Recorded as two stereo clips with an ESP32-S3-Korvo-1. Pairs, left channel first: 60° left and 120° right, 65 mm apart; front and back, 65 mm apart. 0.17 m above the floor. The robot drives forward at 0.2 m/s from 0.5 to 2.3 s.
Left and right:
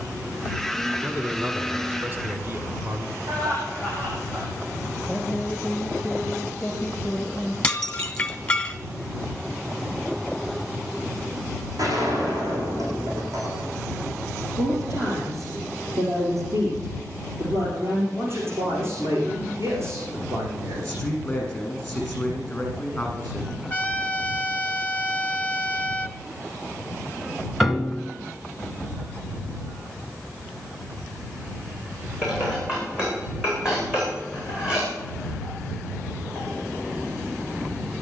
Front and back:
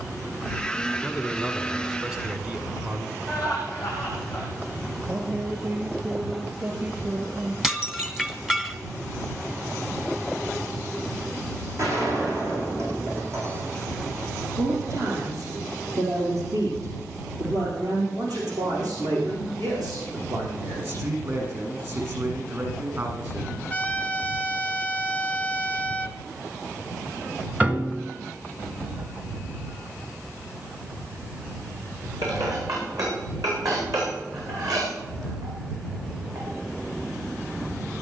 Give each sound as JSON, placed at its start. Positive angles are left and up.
{"t": 1.0, "sound": "a man speaking", "azimuth_deg": -100, "distance_m": 1.4}
{"t": 3.3, "sound": "laughter", "azimuth_deg": -85, "distance_m": 10.0}
{"t": 5.1, "sound": "a woman speaking", "azimuth_deg": 130, "distance_m": 4.0}
{"t": 7.6, "sound": "dishes clattering", "azimuth_deg": 100, "distance_m": 0.9}
{"t": 11.8, "sound": "a gunshot", "azimuth_deg": -140, "distance_m": 9.5}
{"t": 14.6, "sound": "a woman speaking", "azimuth_deg": -150, "distance_m": 4.5}
{"t": 18.1, "sound": "a man speaking", "azimuth_deg": -165, "distance_m": 9.0}
{"t": 20.8, "sound": "a man speaking", "azimuth_deg": 140, "distance_m": 8.0}
{"t": 23.7, "sound": "a trumpet", "azimuth_deg": 30, "distance_m": 0.8}
{"t": 27.6, "sound": "a piano", "azimuth_deg": 140, "distance_m": 1.0}
{"t": 32.2, "sound": "dishes clattering", "azimuth_deg": 165, "distance_m": 9.5}